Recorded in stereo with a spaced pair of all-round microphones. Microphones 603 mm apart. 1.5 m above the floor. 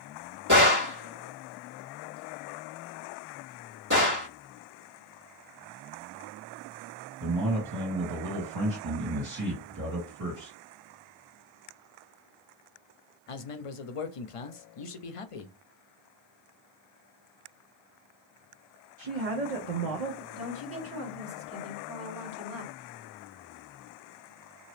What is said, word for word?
The monoplane with a little Frenchman in the seat got up first. As members of the working class, you should be happy. She had it at the model. Don't you get drunk, Missus Gilliam, or I'll lock you up.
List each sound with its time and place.
0.5 s a gunshot: 30° right (ahead or behind), 1.7 m
7.2 s a man speaking: 35° right (ahead or behind), 2.0 m
13.3 s a man speaking: 60° left (ahead or behind), 0.6 m
19.0 s a woman speaking: 75° right (ahead or behind), 0.7 m
20.3 s a woman speaking: 25° right (ahead or behind), 1.7 m